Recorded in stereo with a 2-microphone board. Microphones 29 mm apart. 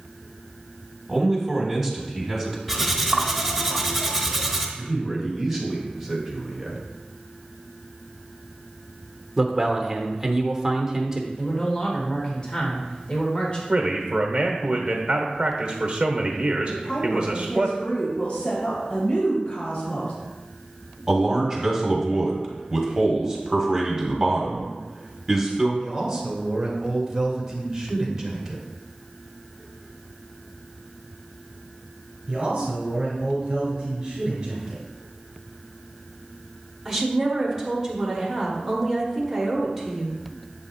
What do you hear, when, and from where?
1.1 s a man speaking: 15° right (ahead or behind), 1.1 m
2.7 s cutlery clinking: 5° right (ahead or behind), 0.9 m
4.8 s a man speaking: 5° right (ahead or behind), 1.7 m
9.4 s a man speaking: 10° right (ahead or behind), 0.8 m
11.4 s a man speaking: 30° left (ahead or behind), 1.2 m
13.7 s a man speaking: 35° right (ahead or behind), 0.9 m
16.7 s a woman speaking: 40° left (ahead or behind), 1.7 m
21.1 s a man speaking: 20° right (ahead or behind), 1.3 m
25.8 s a man speaking: 15° right (ahead or behind), 1.5 m
32.3 s a man speaking: 35° right (ahead or behind), 2.5 m
36.9 s a woman speaking: 10° right (ahead or behind), 1.6 m